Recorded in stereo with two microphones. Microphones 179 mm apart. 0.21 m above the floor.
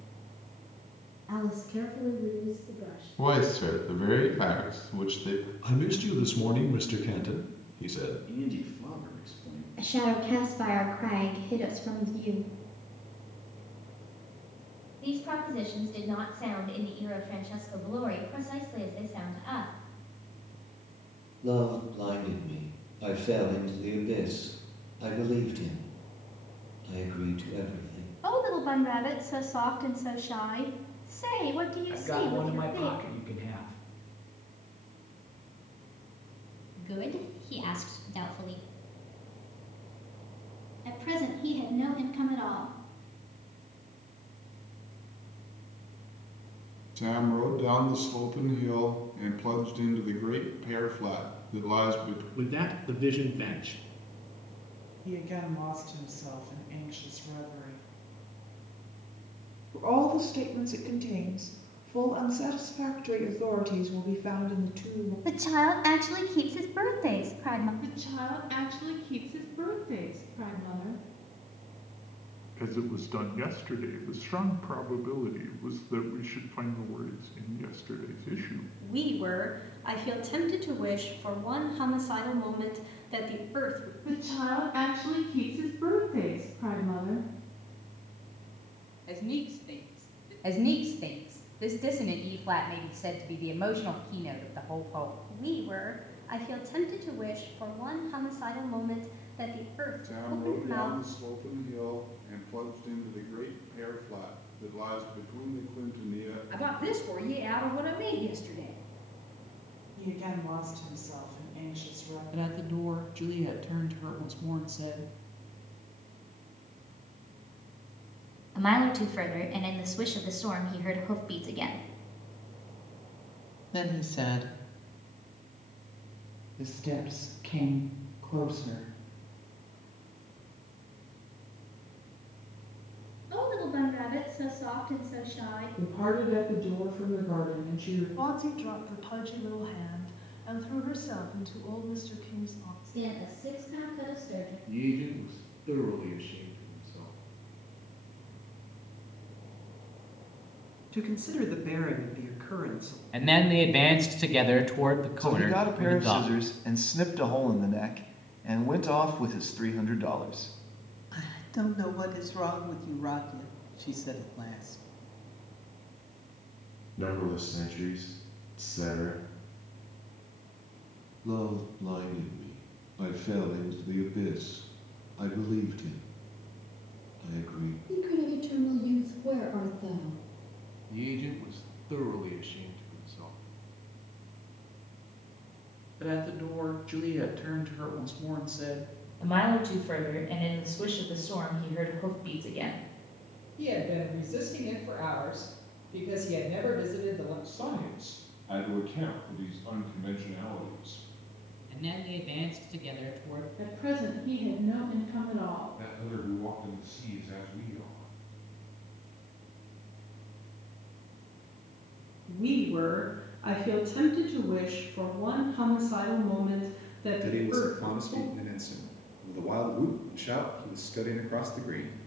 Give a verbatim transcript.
Alice carefully reused the brush. Why, sir, the very facts which they... I missed you this morning, Mister Kenton, he said. Andy Flogger explained. A shadow cast by our crag hid us from view. These propositions did not sound in the ear of Francesco Valori precisely as they sound to us. Love blinded me. I fell into the abyss. I believed him. I agreed to everything. Oh, little bun rabbit, so soft and so shy. Say, what do you I've see got one in my big... pocket you can have. Good? He asked doubtfully. At present, he had no income at all. Sam rode down the sloping hill and plunged into the great pear flat that lies between. With that, the vision vanished. He again lost himself in anxious reverie. For all the statements it contains, full unsatisfactory authorities will be found in the tomb. The child actually keeps his birthdays, cried Mother. The child actually keeps his birthdays, cried Mother. As it was done yesterday, the strong probability was that we should find the words in yesterday's issue. We were. I feel tempted to wish for one homicidal moment that the earth would... The child actually keeps his birthdays, cried Mother. As Niecks thinks, as Niecks thinks, this dissonant E-flat may be said to be the emotional keynote of the whole poem. We were. I feel tempted to wish for one homicidal moment that the earth Sam rode down the sloping hill and plunged into the great pear flat that lies between the Quintanilla. I got this for you out of what I made yesterday. He again lost himself in anxious reverie. But at the door, Juliet turned to her once more and said, A mile or two further, and in the swish of the storm, he heard hoofbeats again. Then he said, The steps came closer. Oh, little bun rabbit, so soft and so shy. They parted at the door from the garden, and she... Botsy dropped her pudgy little hand and threw herself into old Mister King's arms. Scanned a six-pound cut of sturgeon. The agent was thoroughly ashamed of himself. To consider the bearing of the occurrence. And then they advanced together toward the corner. So he got a pair of scissors and snipped a hole in the neck and went off with his three hundred dollars. I don't know what is wrong with you, Rocket, she said at last. Numberless centuries, et cetera. Love blinded me. I fell into the abyss. I believed him. I agreed. Secret of eternal youth, where art thou? The agent was thoroughly ashamed of himself. But at the door, Juliet turned to her once more and said, A mile or two further, and in the swish of the storm, he heard hoofbeats again. He had been resisting it for hours, because he had never visited the science and to account for these unconventionalities. And then they advanced together toward... At present, he had no income at all. That other who walked in the sea is as we are. We were. I feel tempted to wish for one homicidal moment that Teddy the was earth upon his feet in an instant. With a wild whoop and shout, he was scudding across the green.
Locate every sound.
1.3 s a woman speaking: 25° right (ahead or behind), 1.7 m; by 3.1 s centre (ahead or behind), 4 m
3.2 s a man speaking: 35° left (ahead or behind), 1.7 m
5.6 s a man speaking: 35° left (ahead or behind), 1.6 m
8.3 s a man speaking: 5° right (ahead or behind), 2.5 m
9.8 s a woman speaking: 10° right (ahead or behind), 3.5 m
15.0 s a woman speaking: 5° left (ahead or behind), 6 m
21.4 s a man speaking: 40° right (ahead or behind), 6 m
28.2 s a woman speaking: 15° left (ahead or behind), 1.6 m
31.9 s a man speaking: 15° left (ahead or behind), 3 m
36.8 s a woman speaking: 40° left (ahead or behind), 1.7 m
40.9 s a woman speaking: 45° right (ahead or behind), 2.5 m
47.0 s a man speaking: 40° right (ahead or behind), 1.9 m
52.4 s a man speaking: 30° right (ahead or behind), 1.7 m
55.0 s a woman speaking: 65° right (ahead or behind), 3.5 m
59.7 s a woman speaking: 50° right (ahead or behind), 2 m
65.2 s a woman speaking: 15° right (ahead or behind), 1.1 m
67.8 s a woman speaking: 45° right (ahead or behind), 2.0 m
72.6 s a man speaking: 15° right (ahead or behind), 1.3 m
78.8 s a woman speaking: 35° right (ahead or behind), 2 m
84.0 s a woman speaking: 15° right (ahead or behind), 2 m
89.1 s a woman speaking: 25° left (ahead or behind), 1.3 m
90.4 s a woman speaking: 20° right (ahead or behind), 1.0 m
95.3 s a woman speaking: 20° right (ahead or behind), 1.0 m
100.0 s a man speaking: 20° right (ahead or behind), 3 m
106.5 s a woman speaking: 60° right (ahead or behind), 2.5 m
110.0 s a woman speaking: 40° right (ahead or behind), 6 m
112.3 s a woman speaking: 35° right (ahead or behind), 1.4 m
118.5 s a woman speaking: centre (ahead or behind), 2.0 m
123.7 s a woman speaking: 30° left (ahead or behind), 1.1 m
126.6 s a woman speaking: 55° right (ahead or behind), 3.5 m
133.3 s a woman speaking: 60° right (ahead or behind), 4 m
135.8 s a woman speaking: 20° left (ahead or behind), 4 m
138.2 s a woman speaking: 30° left (ahead or behind), 1.5 m
142.8 s a woman speaking: 65° right (ahead or behind), 4 m
144.7 s a man speaking: 50° right (ahead or behind), 1.8 m
150.9 s a man speaking: 10° right (ahead or behind), 2 m
153.1 s a man speaking: centre (ahead or behind), 1.1 m
155.2 s a man speaking: 10° left (ahead or behind), 1.0 m
161.1 s a man speaking: 25° left (ahead or behind), 1.1 m
167.0 s a man speaking: 35° left (ahead or behind), 2 m
171.2 s a man speaking: 30° right (ahead or behind), 1.6 m
177.9 s a woman speaking: 30° right (ahead or behind), 4.5 m
180.9 s a man speaking: 35° right (ahead or behind), 1.4 m
186.0 s a woman speaking: 5° right (ahead or behind), 3 m
189.2 s a woman speaking: 10° left (ahead or behind), 4 m
193.6 s a woman speaking: 50° right (ahead or behind), 5 m
197.4 s a man speaking: 35° right (ahead or behind), 5.5 m
201.7 s a man speaking: 40° right (ahead or behind), 2.5 m
203.6 s a woman speaking: 70° right (ahead or behind), 3 m
205.8 s a man speaking: 15° left (ahead or behind), 3.5 m
212.3 s a woman speaking: 35° right (ahead or behind), 2.0 m
217.2 s a man speaking: 60° right (ahead or behind), 2.5 m